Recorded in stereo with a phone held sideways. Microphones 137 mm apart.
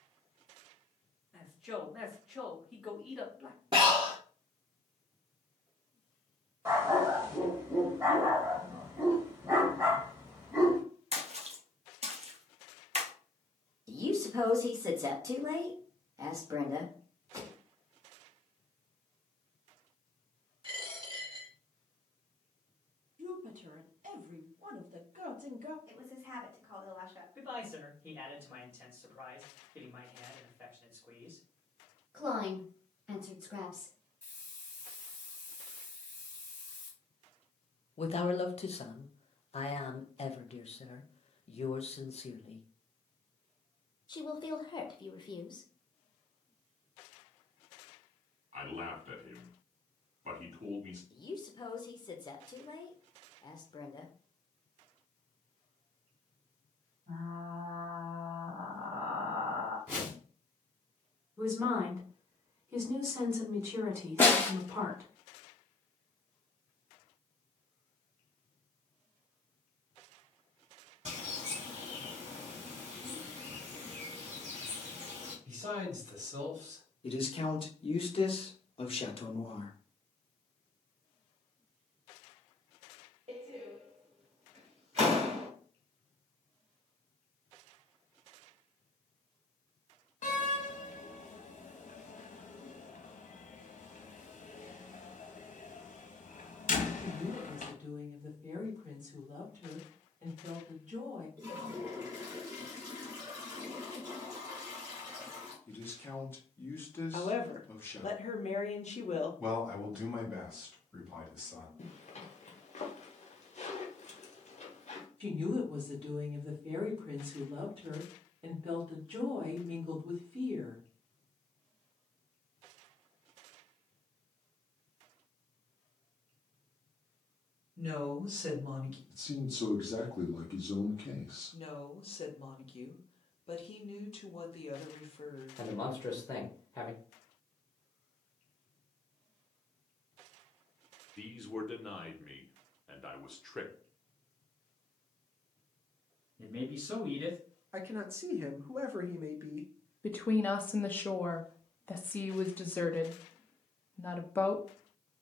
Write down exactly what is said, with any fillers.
That's Joe. That's Joe. He go eat up black. Do you suppose he sits up too late? Asked Brenda. Jupiter and every one of the gods and girls. It was his habit to call Elisha. Goodbye, sir, he added to my intense surprise, giving my hand an affectionate squeeze. Klein, answered Scraps. With our love to some, I am ever, dear sir, yours sincerely. She will feel hurt if you refuse. I laughed at him, but he told me... Do you suppose he sits up too late? Asked Brenda. To his mind, his new sense of maturity set him apart. Besides the sylphs, it is Count Eustace of Chateau Noir. It too. She knew it was the doing of the fairy prince who loved her and felt the joy. It is Count Eustace However, of Chateau. Let her marry and she will. Well, I will do my best, replied his son. She knew it was the doing of the fairy prince who loved her and felt a joy mingled with fear. No, said Montague. It seemed so exactly like his own case. No, said Montague. But he knew to what the other referred. And a monstrous thing, having... These were denied me, and I was tricked. It may be so, Edith. I cannot see him, whoever he may be. Between us and the shore, the sea was deserted. Not a boat,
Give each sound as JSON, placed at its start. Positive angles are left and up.
{"t": 1.3, "sound": "a man speaking", "side_deg": 0, "distance_m": 1.2}
{"t": 3.7, "sound": "breathing", "side_deg": -40, "distance_m": 0.9}
{"t": 6.7, "sound": "a dog barking", "side_deg": -20, "distance_m": 0.9}
{"t": 11.1, "sound": "a splash", "side_deg": -55, "distance_m": 0.6}
{"t": 13.9, "sound": "a woman speaking", "side_deg": -25, "distance_m": 0.9}
{"t": 17.3, "sound": "a pop", "side_deg": -25, "distance_m": 0.8}
{"t": 20.6, "sound": "a dropped coin", "side_deg": -40, "distance_m": 1.2}
{"t": 23.2, "sound": "a woman speaking", "side_deg": -80, "distance_m": 0.8}
{"t": 25.9, "sound": "a woman speaking", "side_deg": -20, "distance_m": 1.2}
{"t": 27.4, "sound": "a man speaking", "side_deg": -15, "distance_m": 1.3}
{"t": 32.1, "sound": "a woman speaking", "side_deg": -5, "distance_m": 0.9}
{"t": 34.2, "sound": "a hiss", "side_deg": 10, "distance_m": 1.5}
{"t": 38.0, "sound": "a man speaking", "side_deg": 55, "distance_m": 0.5}
{"t": 44.1, "sound": "a woman speaking", "side_deg": 35, "distance_m": 0.5}
{"t": 48.5, "sound": "a man speaking", "side_deg": -65, "distance_m": 1.8}
{"t": 51.1, "sound": "a woman speaking", "side_deg": 35, "distance_m": 0.5}
{"t": 57.1, "sound": "frying", "side_deg": -75, "distance_m": 1.6}
{"t": 59.9, "sound": "a whoosh", "side_deg": -15, "distance_m": 1.0}
{"t": 61.4, "sound": "a woman speaking", "side_deg": -20, "distance_m": 1.2}
{"t": 64.2, "sound": "a snare drum", "side_deg": 15, "distance_m": 0.7}
{"t": 71.0, "sound": "a bird", "side_deg": -60, "distance_m": 1.7}
{"t": 75.5, "sound": "a man speaking", "side_deg": -65, "distance_m": 1.6}
{"t": 77.0, "sound": "a man speaking", "side_deg": 45, "distance_m": 0.8}
{"t": 83.3, "sound": "a door slam", "side_deg": -55, "distance_m": 1.1}
{"t": 90.2, "sound": "a door slam", "side_deg": 75, "distance_m": 0.6}
{"t": 97.0, "sound": "a woman speaking", "side_deg": -70, "distance_m": 1.5}
{"t": 101.4, "sound": "a toilet flushing", "side_deg": -25, "distance_m": 1.2}
{"t": 105.7, "sound": "a man speaking", "side_deg": 15, "distance_m": 0.7}
{"t": 107.1, "sound": "a woman speaking", "side_deg": 60, "distance_m": 0.6}
{"t": 109.4, "sound": "a man speaking", "side_deg": -5, "distance_m": 1.6}
{"t": 111.8, "sound": "a zipper", "side_deg": 60, "distance_m": 0.8}
{"t": 115.2, "sound": "a woman speaking", "side_deg": -40, "distance_m": 1.0}
{"t": 127.8, "sound": "a woman speaking", "side_deg": -70, "distance_m": 1.6}
{"t": 129.1, "sound": "a man speaking", "side_deg": 25, "distance_m": 0.6}
{"t": 131.5, "sound": "a woman speaking", "side_deg": 45, "distance_m": 0.6}
{"t": 135.6, "sound": "a man speaking", "side_deg": 20, "distance_m": 0.7}
{"t": 141.2, "sound": "a man speaking", "side_deg": 0, "distance_m": 0.5}
{"t": 146.4, "sound": "a man speaking", "side_deg": -25, "distance_m": 1.3}
{"t": 147.7, "sound": "a man speaking", "side_deg": -20, "distance_m": 0.6}
{"t": 150.0, "sound": "a woman speaking", "side_deg": 15, "distance_m": 0.5}